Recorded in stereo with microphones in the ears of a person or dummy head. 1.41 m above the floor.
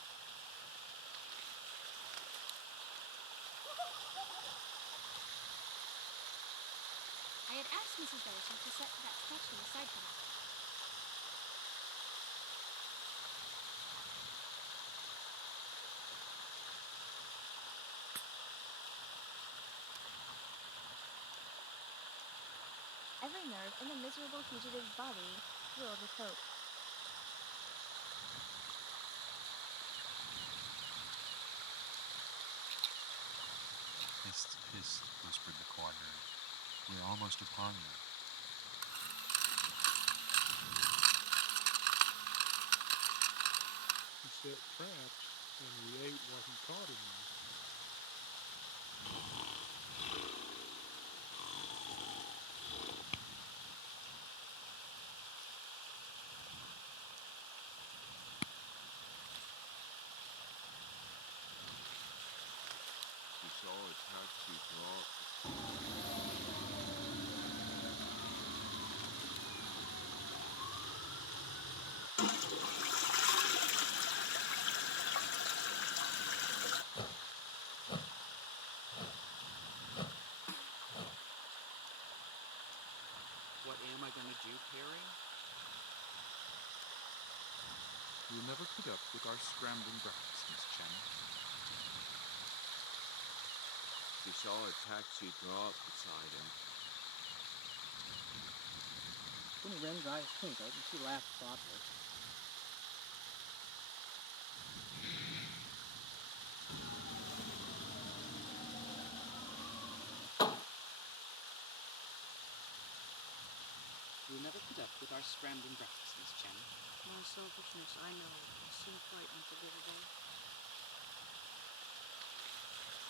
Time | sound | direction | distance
3.6 | laughter | 10° left (ahead or behind) | ?
7.5 | a woman speaking | 45° right (ahead or behind) | ?
18.1 | breaking glass | 15° right (ahead or behind) | ?
23.2 | a woman speaking | 5° left (ahead or behind) | ?
32.7 | a camera shutter | 35° right (ahead or behind) | ?
34.2 | a man speaking | 85° right | ?
38.8 | a dropped coin | 60° right (ahead or behind) | ?
44.2 | a man speaking | 50° left (ahead or behind) | ?
49.0 | snoring | 35° left (ahead or behind) | ?
53.1 | tapping | 35° left (ahead or behind) | ?
63.4 | a man speaking | 65° left (ahead or behind) | ?
65.4 | a siren | 20° left (ahead or behind) | ?
72.2 | a toilet flushing | 60° left (ahead or behind) | ?
77.0 | a whoosh | 30° left (ahead or behind) | ?
80.5 | a snare drum | 15° left (ahead or behind) | ?
83.6 | a woman speaking | 85° right | ?
88.3 | a man speaking | 55° left (ahead or behind) | ?
94.2 | a man speaking | 65° left (ahead or behind) | ?
99.6 | a man speaking | 10° right (ahead or behind) | ?
104.9 | a door slam | 60° left (ahead or behind) | ?
106.7 | a siren | 70° left (ahead or behind) | ?
110.4 | a door slam | 20° left (ahead or behind) | ?
114.3 | a man speaking | 55° left (ahead or behind) | ?
117.0 | a woman speaking | 85° left | ?